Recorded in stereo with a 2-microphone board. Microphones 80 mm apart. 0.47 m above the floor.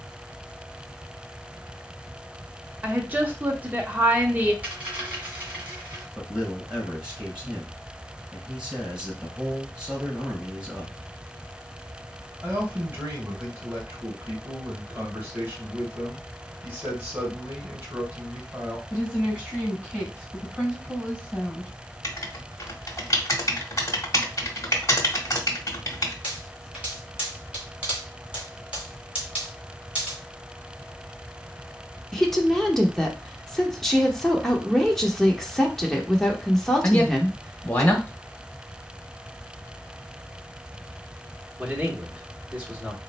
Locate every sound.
2.8 s a woman speaking: 20° right (ahead or behind), 0.7 m
4.6 s a dropped coin: 15° right (ahead or behind), 1.8 m
6.2 s a man speaking: 10° right (ahead or behind), 2 m
12.4 s a man speaking: 25° right (ahead or behind), 2.5 m
18.9 s a woman speaking: 10° right (ahead or behind), 3 m
22.0 s writing: 40° left (ahead or behind), 1.0 m
26.2 s a pop: 15° right (ahead or behind), 2.5 m
32.1 s a woman speaking: 5° left (ahead or behind), 0.8 m
36.8 s a man speaking: 20° left (ahead or behind), 1.0 m
41.6 s a man speaking: 20° right (ahead or behind), 1.0 m